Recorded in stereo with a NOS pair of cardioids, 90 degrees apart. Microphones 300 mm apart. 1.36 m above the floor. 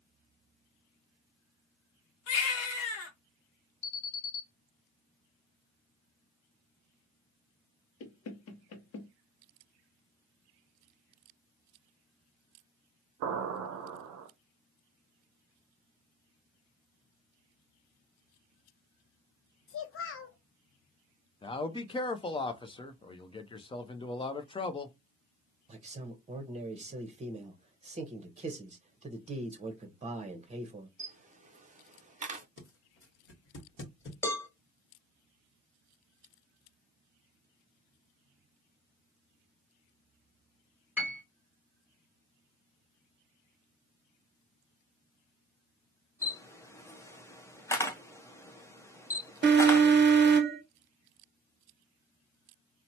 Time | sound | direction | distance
2.3 | a baby crying | 50° left | 1.0 m
3.8 | an alarm | 55° left | 1.0 m
8.0 | knocking | 50° left | 0.7 m
13.2 | an explosion | 70° right | 0.6 m
19.7 | a child speaking | 45° left | 0.8 m
21.4 | a man speaking | 15° left | 0.5 m
25.7 | a man speaking | 25° right | 0.9 m
31.0 | a camera shutter | 25° right | 0.6 m
32.3 | tape being pulled | 45° left | 1.3 m
34.2 | a cowbell | 10° left | 0.8 m
41.0 | a piano | 5° right | 1.3 m
46.2 | a camera shutter | 10° left | 0.5 m
49.4 | an alarm | 40° right | 0.7 m